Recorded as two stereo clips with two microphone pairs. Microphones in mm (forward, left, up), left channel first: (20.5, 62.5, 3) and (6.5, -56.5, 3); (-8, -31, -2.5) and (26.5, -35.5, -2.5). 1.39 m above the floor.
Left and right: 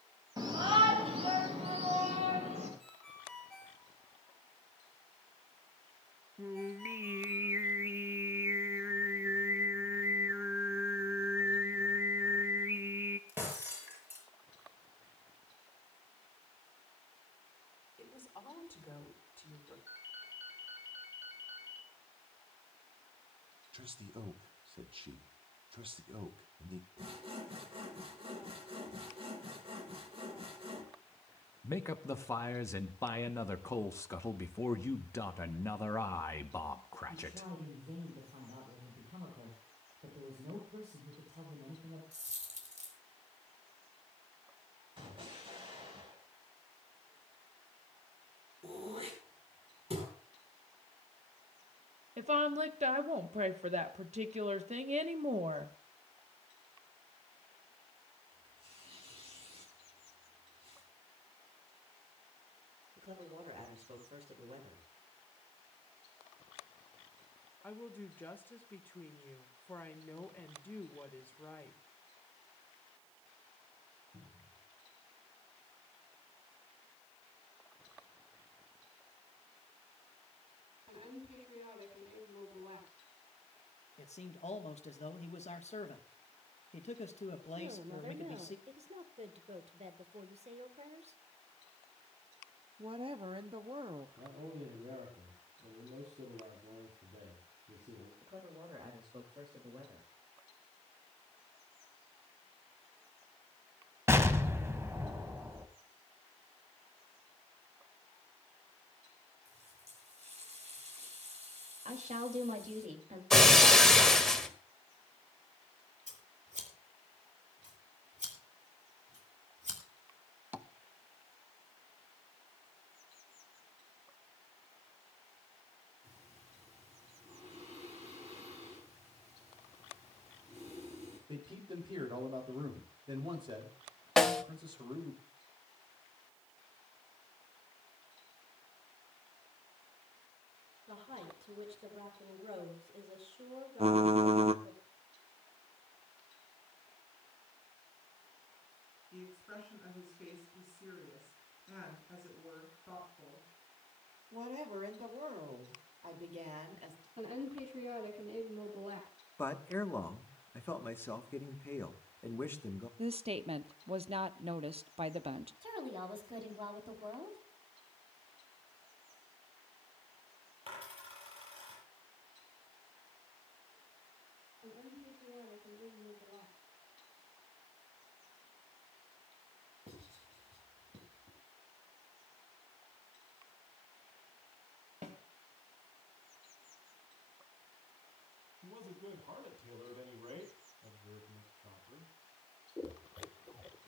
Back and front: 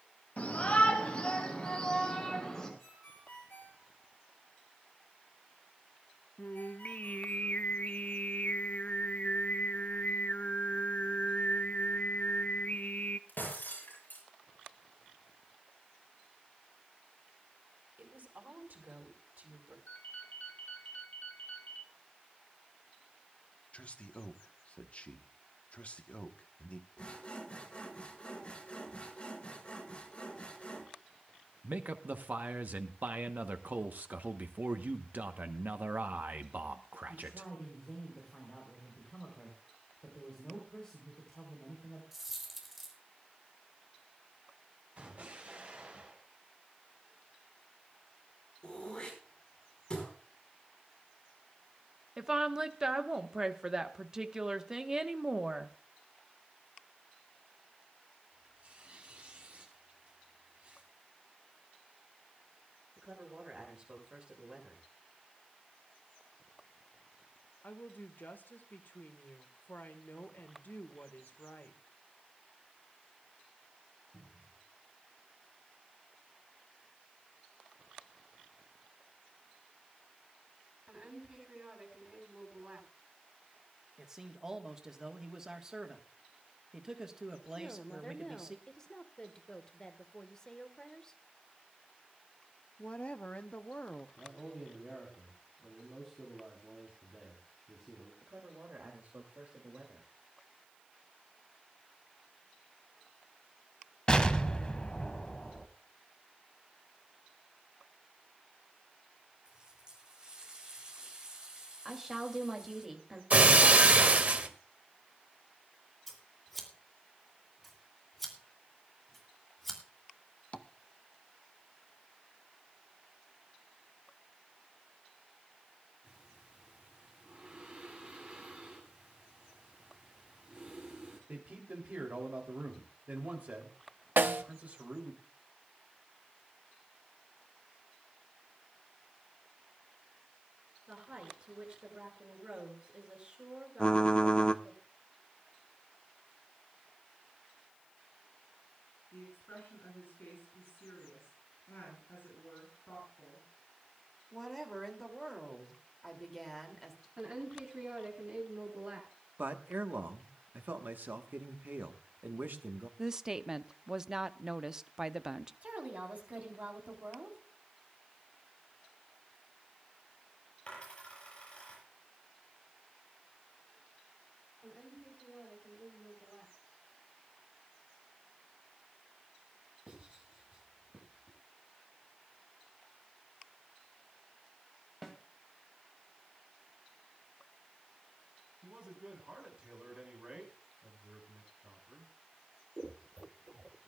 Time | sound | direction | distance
0.4 | a shout | 150° right | 2.5 m
2.8 | a ringtone | 170° left | 6.5 m
6.4 | singing | 165° right | 0.6 m
13.3 | breaking glass | 170° right | 6 m
18.0 | a woman speaking | 10° left | 4.5 m
19.9 | a ringtone | 165° right | 2.5 m
23.7 | a man speaking | 140° right | 1.2 m
27.0 | sawing | 135° right | 2 m
31.6 | a man speaking | 15° left | 1.0 m
37.1 | a man speaking | 120° right | 4 m
42.1 | a dropped coin | 95° right | 3 m
45.0 | an explosion | 55° right | 6 m
48.6 | throat clearing | 130° right | 5 m
52.2 | a woman speaking | 80° right | 1.3 m
58.3 | tearing paper | 60° right | 6 m
63.0 | a man speaking | 70° right | 7 m
67.6 | a woman speaking | 160° left | 1.7 m
74.1 | a cupboard door | 120° right | 10 m
80.9 | a woman speaking | 60° right | 10 m
84.0 | a man speaking | 65° left | 1.4 m
87.6 | a woman speaking | 120° right | 1.4 m
92.8 | a woman speaking | 135° right | 0.7 m
94.2 | a man speaking | 100° right | 3.5 m
98.2 | a man speaking | 45° right | 2.5 m
104.1 | an explosion | 150° right | 1.4 m
109.5 | a running tap | 70° right | 6 m
111.8 | a woman speaking | 90° right | 2.5 m
113.3 | breaking glass | straight ahead | 1.5 m
116.1 | scissors | 105° right | 3 m
120.5 | tapping | 165° right | 0.7 m
126.0 | breathing | 70° right | 7.5 m
131.3 | a man speaking | 50° right | 3.5 m
134.2 | a snare drum | straight ahead | 1.0 m
140.9 | a woman speaking | 65° right | 6.5 m
143.8 | typing on a keyboard | 130° right | 0.7 m
149.1 | a woman speaking | 175° left | 10 m
154.3 | a woman speaking | 100° right | 3 m
157.2 | a woman speaking | 70° right | 8.5 m
159.4 | a man speaking | 10° left | 1.4 m
163.0 | a woman speaking | 75° right | 0.6 m
165.6 | a woman speaking | 50° right | 4 m
170.7 | a dropped coin | 135° right | 7.5 m
174.6 | a woman speaking | 115° right | 4 m
179.9 | writing | 65° right | 6 m
185.0 | a snare drum | 105° right | 2.5 m
188.6 | a man speaking | 65° right | 5.5 m
192.8 | scissors | 10° left | 0.8 m